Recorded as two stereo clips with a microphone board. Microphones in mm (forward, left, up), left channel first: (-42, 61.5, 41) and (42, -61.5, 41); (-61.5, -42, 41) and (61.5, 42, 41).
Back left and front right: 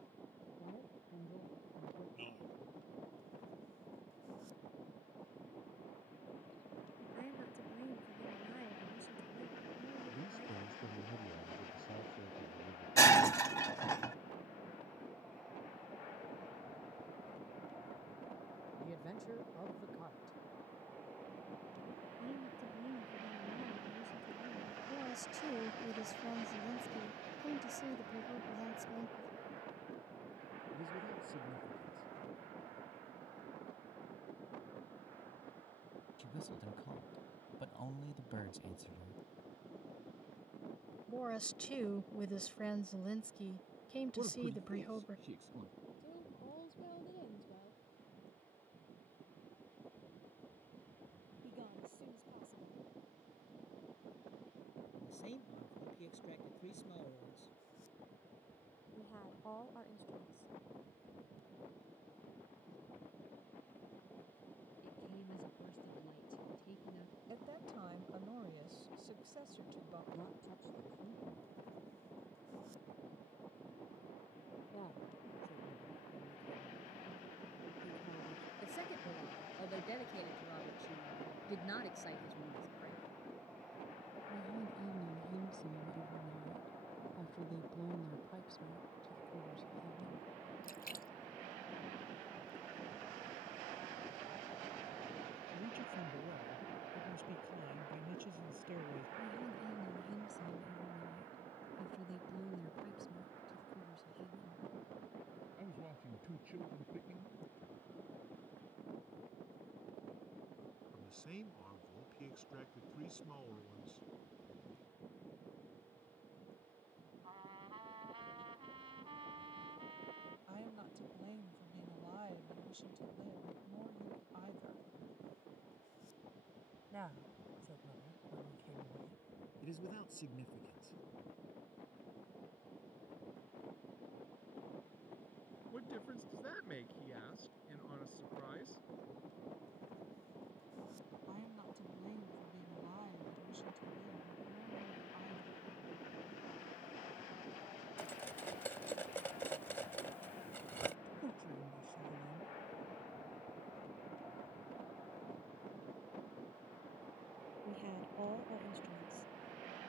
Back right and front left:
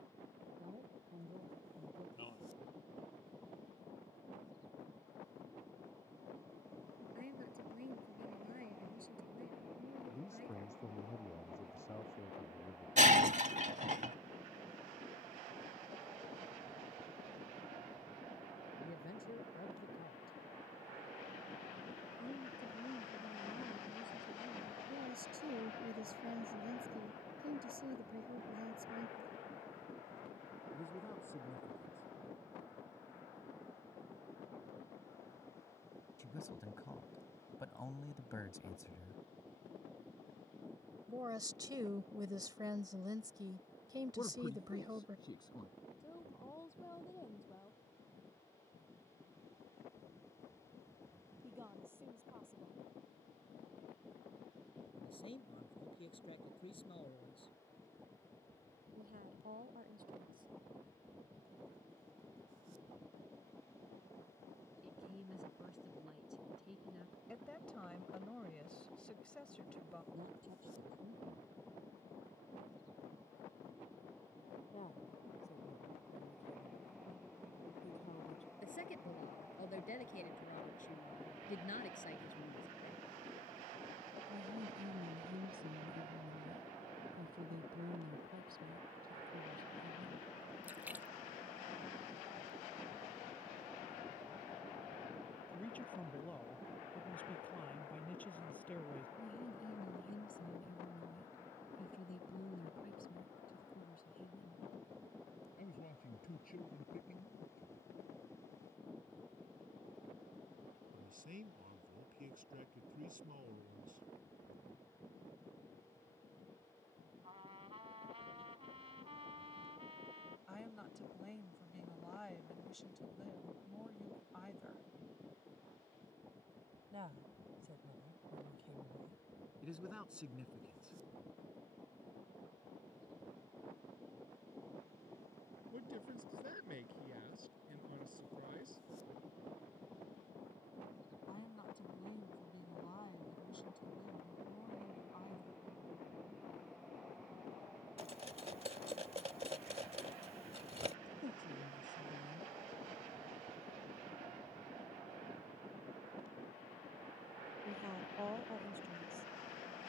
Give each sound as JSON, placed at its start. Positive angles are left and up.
{"t": 0.6, "sound": "a woman speaking", "azimuth_deg": 85}
{"t": 2.1, "sound": "a man speaking", "azimuth_deg": 155}
{"t": 7.2, "sound": "a woman speaking", "azimuth_deg": 50}
{"t": 10.1, "sound": "a man speaking", "azimuth_deg": 140}
{"t": 13.0, "sound": "breaking glass", "azimuth_deg": 60}
{"t": 18.8, "sound": "a man speaking", "azimuth_deg": -150}
{"t": 22.2, "sound": "a woman speaking", "azimuth_deg": -90}
{"t": 24.9, "sound": "a woman speaking", "azimuth_deg": 35}
{"t": 30.7, "sound": "a man speaking", "azimuth_deg": -70}
{"t": 36.2, "sound": "a man speaking", "azimuth_deg": 150}
{"t": 41.1, "sound": "a woman speaking", "azimuth_deg": 50}
{"t": 44.2, "sound": "a man speaking", "azimuth_deg": -90}
{"t": 46.0, "sound": "a woman speaking", "azimuth_deg": 145}
{"t": 51.4, "sound": "a woman speaking", "azimuth_deg": -40}
{"t": 55.0, "sound": "a man speaking", "azimuth_deg": 165}
{"t": 59.0, "sound": "a woman speaking", "azimuth_deg": 50}
{"t": 64.8, "sound": "a woman speaking", "azimuth_deg": 120}
{"t": 67.3, "sound": "a woman speaking", "azimuth_deg": -70}
{"t": 70.1, "sound": "a woman speaking", "azimuth_deg": 55}
{"t": 74.7, "sound": "a woman speaking", "azimuth_deg": 175}
{"t": 78.6, "sound": "a woman speaking", "azimuth_deg": -170}
{"t": 84.3, "sound": "a woman speaking", "azimuth_deg": 40}
{"t": 90.6, "sound": "a splash", "azimuth_deg": 115}
{"t": 95.5, "sound": "a man speaking", "azimuth_deg": -65}
{"t": 99.2, "sound": "a woman speaking", "azimuth_deg": -145}
{"t": 105.6, "sound": "a man speaking", "azimuth_deg": -135}
{"t": 110.9, "sound": "a man speaking", "azimuth_deg": 40}
{"t": 117.2, "sound": "a trumpet", "azimuth_deg": -10}
{"t": 120.5, "sound": "a woman speaking", "azimuth_deg": -60}
{"t": 126.9, "sound": "a woman speaking", "azimuth_deg": 15}
{"t": 129.6, "sound": "a man speaking", "azimuth_deg": 115}
{"t": 135.7, "sound": "a woman speaking", "azimuth_deg": 45}
{"t": 141.3, "sound": "a woman speaking", "azimuth_deg": -95}
{"t": 148.0, "sound": "cutlery clinking", "azimuth_deg": 55}
{"t": 151.1, "sound": "a woman speaking", "azimuth_deg": 5}
{"t": 157.7, "sound": "a woman speaking", "azimuth_deg": -40}